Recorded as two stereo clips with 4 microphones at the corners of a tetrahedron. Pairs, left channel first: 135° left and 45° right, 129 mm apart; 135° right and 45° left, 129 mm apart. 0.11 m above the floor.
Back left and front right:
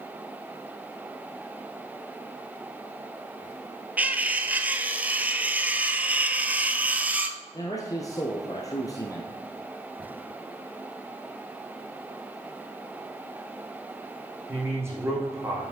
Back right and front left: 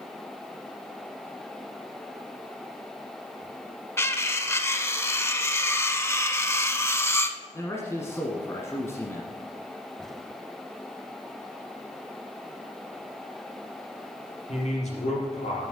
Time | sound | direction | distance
4.0 | cutlery clinking | 100° right | 0.7 m
7.5 | a man speaking | 170° left | 1.3 m
14.5 | a man speaking | 115° right | 4.5 m